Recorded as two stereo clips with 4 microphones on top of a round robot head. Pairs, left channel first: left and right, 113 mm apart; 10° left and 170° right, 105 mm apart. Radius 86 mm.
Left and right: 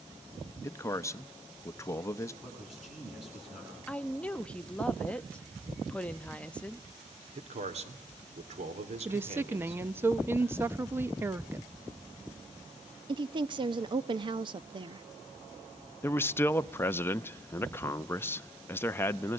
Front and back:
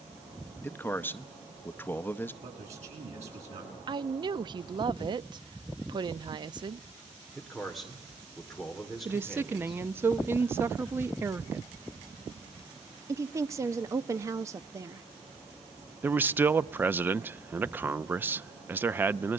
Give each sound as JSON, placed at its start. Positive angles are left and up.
{"t": 0.6, "sound": "a man speaking", "azimuth_deg": 60, "distance_m": 0.8}
{"t": 2.4, "sound": "a man speaking", "azimuth_deg": 180, "distance_m": 10.0}
{"t": 3.9, "sound": "a woman speaking", "azimuth_deg": 165, "distance_m": 0.6}
{"t": 7.3, "sound": "a man speaking", "azimuth_deg": -80, "distance_m": 2.5}
{"t": 9.1, "sound": "a woman speaking", "azimuth_deg": -135, "distance_m": 0.6}
{"t": 13.1, "sound": "a woman speaking", "azimuth_deg": -115, "distance_m": 0.7}
{"t": 16.0, "sound": "a man speaking", "azimuth_deg": 135, "distance_m": 0.5}